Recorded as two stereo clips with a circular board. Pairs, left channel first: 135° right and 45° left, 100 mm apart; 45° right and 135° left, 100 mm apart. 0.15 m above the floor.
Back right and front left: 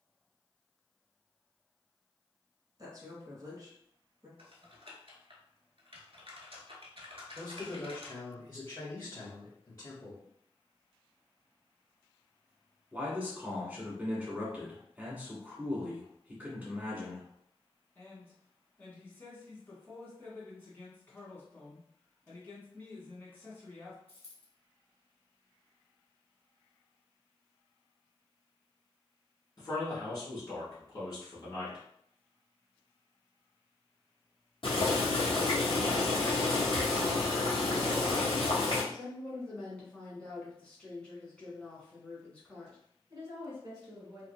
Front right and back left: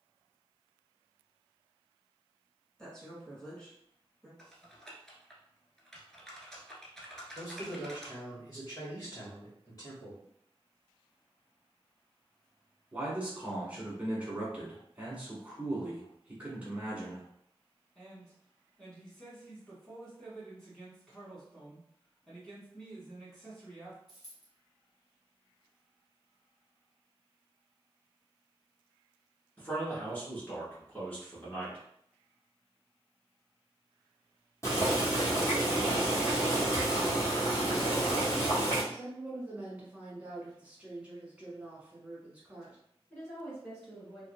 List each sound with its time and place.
2.8 s a woman speaking: 35° left, 1.2 m
4.4 s typing on a keyboard: 40° left, 0.6 m
7.3 s a man speaking: 85° right, 1.8 m
12.9 s a man speaking: 90° left, 1.1 m
17.9 s a man speaking: 120° right, 1.2 m
24.1 s a dropped coin: 140° right, 1.4 m
29.6 s a man speaking: 115° right, 1.5 m
34.6 s boiling: 105° right, 1.4 m
38.9 s a woman speaking: straight behind, 1.0 m
43.1 s a woman speaking: 25° left, 1.2 m